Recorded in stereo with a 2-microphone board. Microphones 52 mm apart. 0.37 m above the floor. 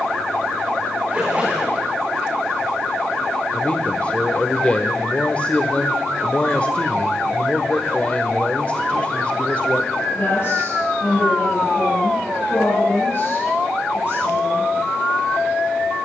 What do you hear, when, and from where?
1.1 s a splash: 20° right (ahead or behind), 8.5 m
3.5 s a man speaking: 25° left (ahead or behind), 1.2 m
10.1 s a woman speaking: 50° left (ahead or behind), 9.5 m